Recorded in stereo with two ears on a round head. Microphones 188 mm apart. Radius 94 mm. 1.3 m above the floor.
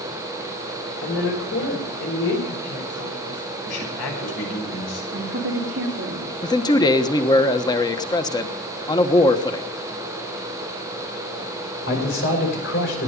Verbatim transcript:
And then a court in major cases. We should act as we do this. Within two days, we were, as Larry expressed it, on a war footing. I decided to crush the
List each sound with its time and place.
1.0 s a woman speaking: 70° left (ahead or behind), 4 m
3.6 s a man speaking: 80° left, 8.5 m
5.1 s a woman speaking: 55° right (ahead or behind), 3 m
6.4 s a man speaking: 20° left (ahead or behind), 1.2 m
11.9 s a man speaking: 60° left (ahead or behind), 5.5 m